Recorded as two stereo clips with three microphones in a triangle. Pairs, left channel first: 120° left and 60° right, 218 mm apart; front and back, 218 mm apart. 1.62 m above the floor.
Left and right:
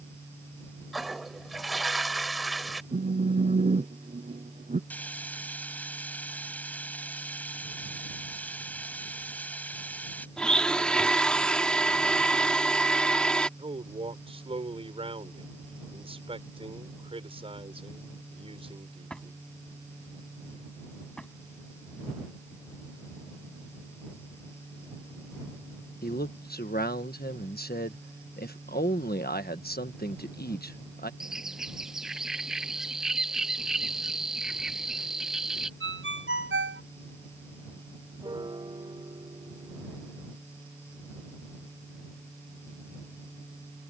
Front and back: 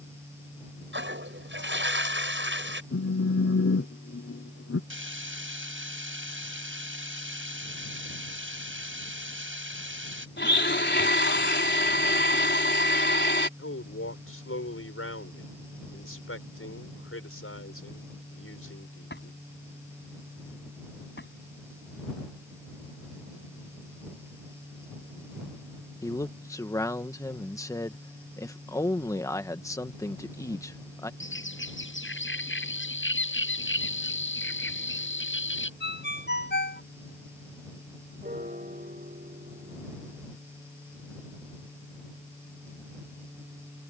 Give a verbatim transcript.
Toad walked slowly round him, inspecting, criticizing, musing deeply. He looked around him and said, "If only I had something to eat, I..."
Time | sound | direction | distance
0.9 | a toilet flushing | 150° right | ?
2.9 | a phone buzzing | straight ahead | ?
4.9 | frying | 155° right | ?
10.4 | a blender | 35° left | ?
13.6 | a man speaking | 5° left | ?
19.1 | a drawer | 35° left | ?
26.0 | a man speaking | 75° left | ?
31.2 | a bird | 30° left | ?
35.8 | a ringtone | 35° right | ?
38.2 | a piano | 130° right | ?